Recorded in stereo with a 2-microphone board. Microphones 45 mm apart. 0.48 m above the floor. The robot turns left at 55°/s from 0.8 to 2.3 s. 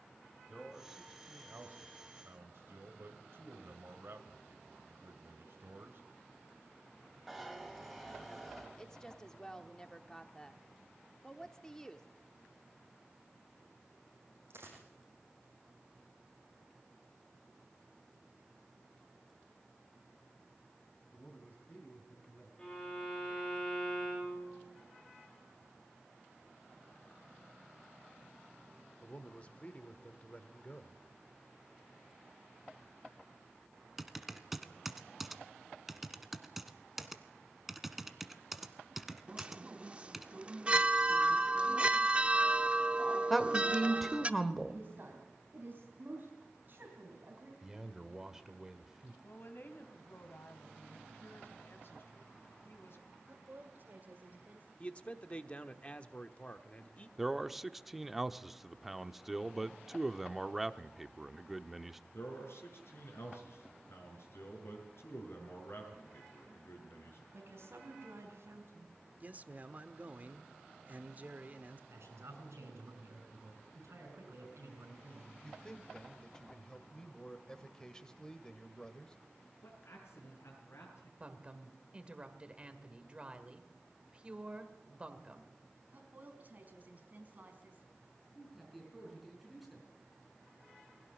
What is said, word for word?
There are sixteen outlets at Mountain Steel, but two of them are Rapid Equipment stores. It's just as well we never got that. But what's the use? The woman was pleading with him to let him go. That was being too humble. The anger washed away the feet. Well, when they lived in Rhode Island, he had spent the day down at Asbury Park and had eaten. There are sixteen ounces to the pound still, but two of them are wrapping paper and a good many. There are sixteen ounces to the pound still, but two of them are wrapping paper and a good many. Like a summer-dried fountain. Yes, ma'am, I'm going. And Jerry and Aunt Ashley's often change the looking at people. You tire quickly of any one thing. You think, then, that you can help me more efficaciously than your brothers? What accident hath wrapped? Bunkum, interrupted Anthony dryly. Pure bunkum. Cut boiled potatoes into thin slices. You have the authority to introduce them.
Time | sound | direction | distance
0.5 | a man speaking | 10° right | 2 m
7.3 | a zipper | centre (ahead or behind) | 3 m
8.8 | a woman speaking | 15° left (ahead or behind) | 0.8 m
14.5 | a dropped coin | 60° right (ahead or behind) | 6 m
21.1 | a man speaking | 35° left (ahead or behind) | 4 m
22.6 | a violin | 20° left (ahead or behind) | 7.5 m
29.0 | a man speaking | 30° left (ahead or behind) | 1.5 m
34.0 | typing on a keyboard | 5° right (ahead or behind) | 1.2 m
39.3 | a chime | 30° right (ahead or behind) | 0.6 m
43.3 | a woman speaking | centre (ahead or behind) | 1.3 m
44.7 | a woman speaking | 45° right (ahead or behind) | 3.5 m
47.6 | a man speaking | 10° right (ahead or behind) | 1.7 m
49.2 | a woman speaking | 55° left (ahead or behind) | 2.5 m
53.2 | a woman speaking | 45° right (ahead or behind) | 1.9 m
54.8 | a man speaking | 25° left (ahead or behind) | 1.1 m
57.2 | a man speaking | 5° right (ahead or behind) | 0.7 m
62.1 | a man speaking | 65° left (ahead or behind) | 5.5 m
67.3 | a woman speaking | 65° right (ahead or behind) | 5.5 m
69.2 | a man speaking | 40° right (ahead or behind) | 1.1 m
71.9 | a man speaking | 75° right (ahead or behind) | 6.5 m
75.4 | a man speaking | 15° left (ahead or behind) | 1.5 m
79.6 | a man speaking | 70° left (ahead or behind) | 4.5 m
81.2 | a woman speaking | 25° right (ahead or behind) | 1.8 m
85.9 | a woman speaking | 40° right (ahead or behind) | 4.5 m
88.3 | a man speaking | centre (ahead or behind) | 5 m